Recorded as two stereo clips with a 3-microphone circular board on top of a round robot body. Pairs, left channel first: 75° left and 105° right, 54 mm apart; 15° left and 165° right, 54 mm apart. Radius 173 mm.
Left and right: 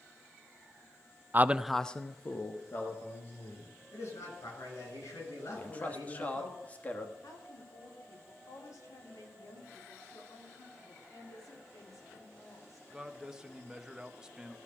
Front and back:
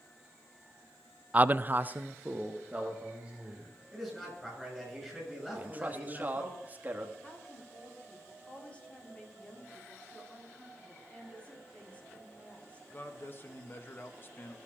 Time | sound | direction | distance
1.3 | a man speaking | 120° right | 0.6 m
3.9 | a man speaking | 100° left | 6 m
5.5 | a man speaking | 135° left | 1.4 m
7.2 | a woman speaking | 80° left | 2.5 m
12.9 | a man speaking | 30° right | 1.1 m